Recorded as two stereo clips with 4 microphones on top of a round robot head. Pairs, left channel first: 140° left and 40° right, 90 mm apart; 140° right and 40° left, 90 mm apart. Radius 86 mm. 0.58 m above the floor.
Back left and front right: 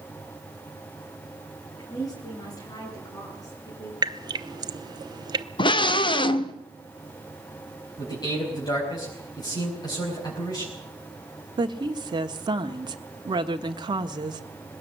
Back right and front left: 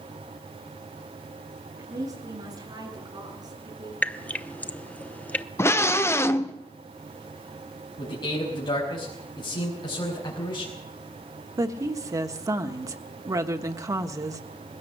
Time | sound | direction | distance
1.8 | a woman speaking | 90° left | 8.5 m
4.0 | dripping | 70° right | 0.9 m
5.6 | a scream | 160° left | 1.5 m
8.0 | a man speaking | 175° right | 5 m
11.6 | a woman speaking | 10° right | 1.2 m